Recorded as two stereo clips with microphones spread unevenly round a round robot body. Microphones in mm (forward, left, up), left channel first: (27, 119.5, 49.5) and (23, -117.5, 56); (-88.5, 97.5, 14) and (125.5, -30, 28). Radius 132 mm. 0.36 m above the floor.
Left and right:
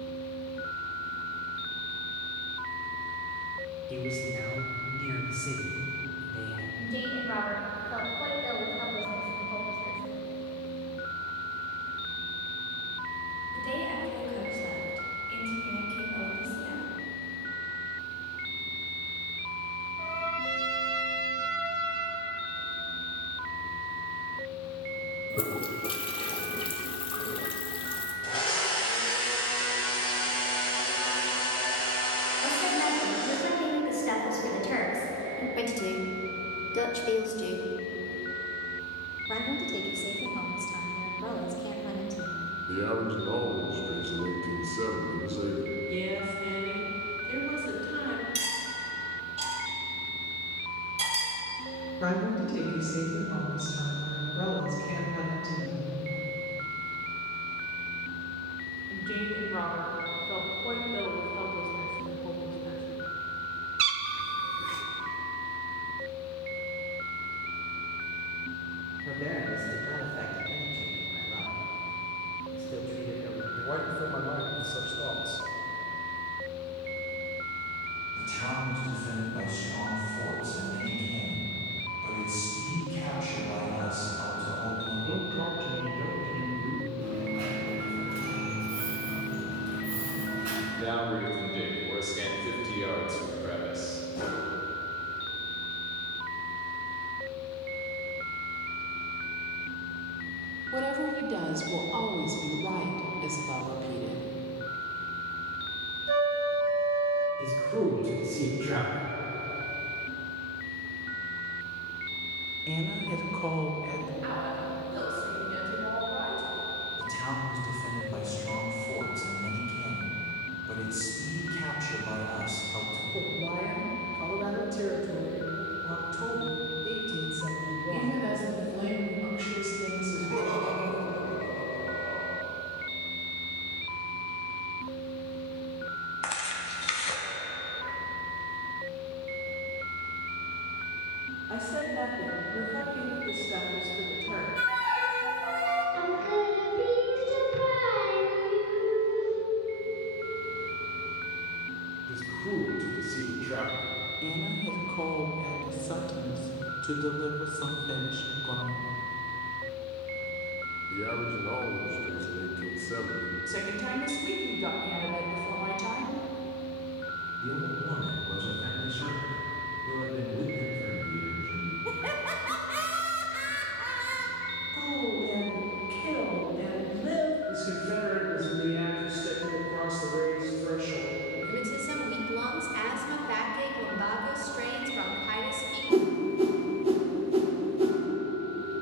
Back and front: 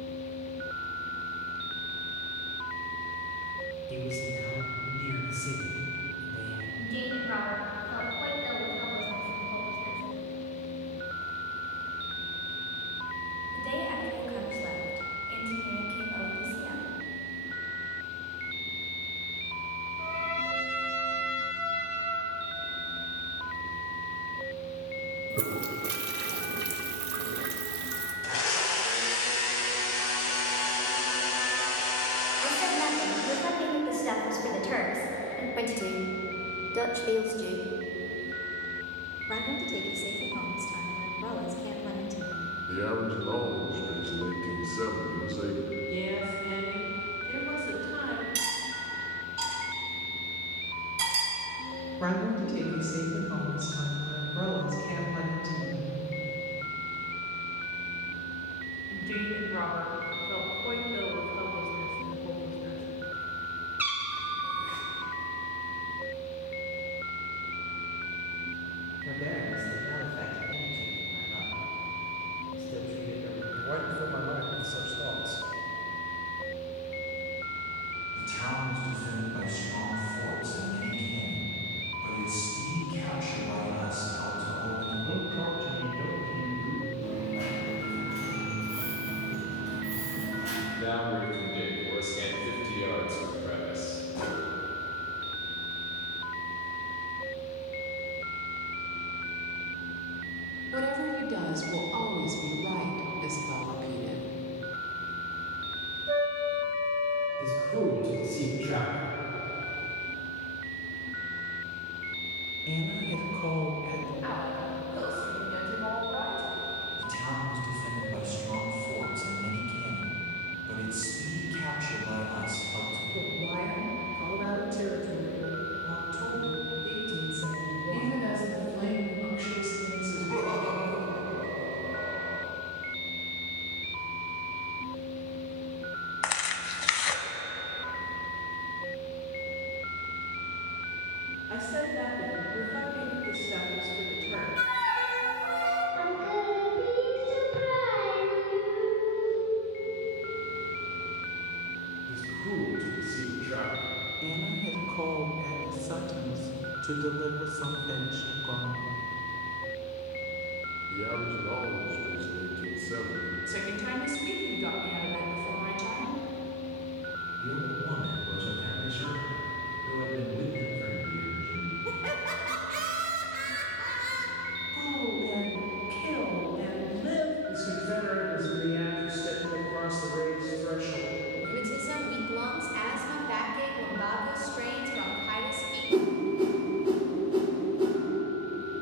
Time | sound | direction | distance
3.9 | a man speaking | 170° left | 1.2 m
6.8 | a woman speaking | 165° left | 1.8 m
13.5 | a woman speaking | 55° left | 2.0 m
20.0 | a trumpet | 170° left | 2 m
25.3 | a toilet flushing | 20° left | 0.6 m
28.2 | a blender | 160° left | 1.2 m
32.4 | a woman speaking | 70° left | 1.8 m
35.6 | a woman speaking | 80° left | 0.9 m
39.3 | a woman speaking | 115° left | 0.8 m
42.7 | a man speaking | 120° right | 1.0 m
45.9 | a woman speaking | 105° right | 1.7 m
48.4 | cutlery clinking | 30° right | 1.4 m
52.0 | a woman speaking | 70° left | 1.5 m
58.9 | a woman speaking | 145° left | 1.2 m
63.8 | a cat meowing | 115° right | 0.6 m
69.0 | a man speaking | 165° right | 1.0 m
73.6 | a man speaking | 25° left | 1.2 m
78.2 | a man speaking | 140° left | 2.5 m
85.0 | a man speaking | 100° right | 1.6 m
87.0 | a dropped coin | 95° right | 1.8 m
90.8 | a man speaking | straight behind | 1.0 m
94.2 | a whoosh | 145° left | 0.8 m
100.7 | a woman speaking | 45° right | 1.0 m
106.1 | a flute | 100° right | 1.2 m
107.4 | a man speaking | 165° right | 2.0 m
112.7 | a woman speaking | 175° left | 1.1 m
114.2 | a woman speaking | 130° right | 1.8 m
117.0 | a man speaking | 20° left | 1.4 m
123.1 | a woman speaking | 20° right | 1.3 m
127.9 | a woman speaking | 155° right | 2.5 m
130.1 | laughter | 125° right | 2 m
136.2 | tearing paper | 155° left | 0.5 m
141.5 | a woman speaking | 50° right | 1.2 m
144.6 | a violin | 160° right | 2.5 m
145.9 | singing | 115° right | 0.9 m
152.1 | a man speaking | straight ahead | 1.3 m
154.2 | a woman speaking | 40° left | 1.0 m
160.9 | a man speaking | 20° left | 0.9 m
163.5 | a woman speaking | 25° right | 1.4 m
167.4 | a man speaking | 125° right | 1.5 m
171.8 | laughter | 15° right | 0.9 m
174.7 | a woman speaking | 125° left | 2 m
177.5 | a woman speaking | 135° right | 1.2 m
181.4 | a woman speaking | 75° right | 1.1 m
185.9 | a whoosh | 80° right | 1.1 m